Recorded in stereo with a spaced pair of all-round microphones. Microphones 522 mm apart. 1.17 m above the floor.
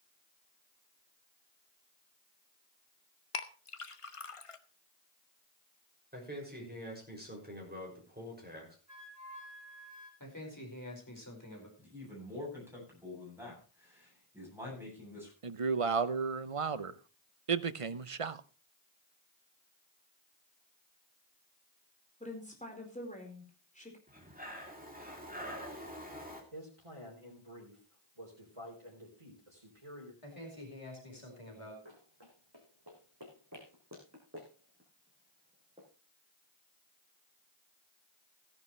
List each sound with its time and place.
3.3 s a clink: 80° left, 1.1 m
6.1 s a man speaking: 20° right (ahead or behind), 6 m
8.9 s a flute: 30° right (ahead or behind), 4 m
10.2 s a man speaking: 35° left (ahead or behind), 5 m
11.8 s a man speaking: 5° right (ahead or behind), 8.5 m
15.4 s a man speaking: 80° right, 0.8 m
22.2 s a woman speaking: 15° left (ahead or behind), 4.5 m
24.1 s breathing: 15° right (ahead or behind), 3 m
26.5 s a man speaking: 80° right, 4 m
30.2 s a man speaking: 80° left, 4.5 m
31.9 s running footsteps: 55° right (ahead or behind), 4 m; by 35.9 s 10° right (ahead or behind), 5.5 m